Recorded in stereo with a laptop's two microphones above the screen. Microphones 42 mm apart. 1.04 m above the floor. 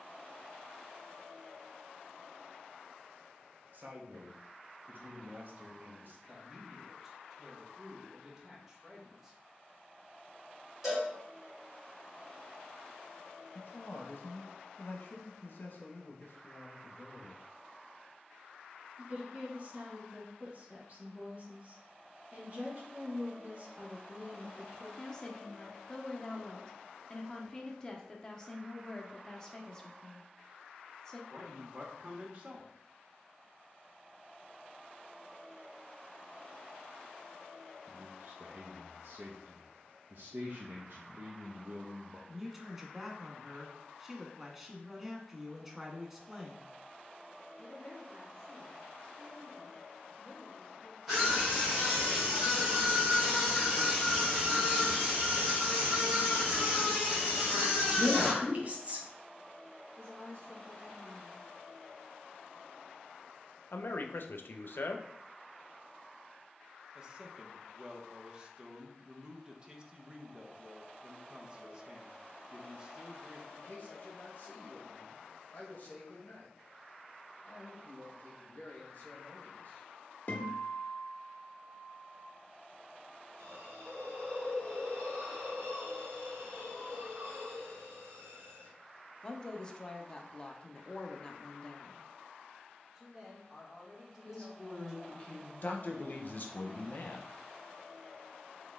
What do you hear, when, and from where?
3.7 s a man speaking: 50° right (ahead or behind), 1.0 m
6.3 s a man speaking: 10° right (ahead or behind), 0.9 m
10.8 s a cowbell: centre (ahead or behind), 2 m
13.6 s a man speaking: 55° left (ahead or behind), 0.7 m
19.0 s a woman speaking: 35° right (ahead or behind), 1.2 m
25.0 s a woman speaking: 15° left (ahead or behind), 0.5 m
31.3 s a man speaking: 40° right (ahead or behind), 1.4 m
37.9 s a man speaking: 70° right (ahead or behind), 0.6 m
42.3 s a man speaking: 15° right (ahead or behind), 1.4 m
47.6 s a woman speaking: 20° left (ahead or behind), 1.1 m
51.1 s a scream: 10° right (ahead or behind), 1.1 m
58.0 s a woman speaking: 35° right (ahead or behind), 1.0 m
60.0 s a woman speaking: 75° right (ahead or behind), 1.5 m
63.7 s a man speaking: 60° left (ahead or behind), 0.5 m
67.0 s a man speaking: 20° right (ahead or behind), 0.5 m
73.5 s a man speaking: 50° left (ahead or behind), 1.2 m
80.3 s a guitar: 45° left (ahead or behind), 0.7 m
83.4 s a hiss: 75° right (ahead or behind), 2.5 m
89.2 s a woman speaking: 20° left (ahead or behind), 0.5 m
93.0 s a woman speaking: 5° right (ahead or behind), 1.2 m
94.2 s a woman speaking: 30° left (ahead or behind), 1.2 m
95.6 s a man speaking: 45° left (ahead or behind), 0.8 m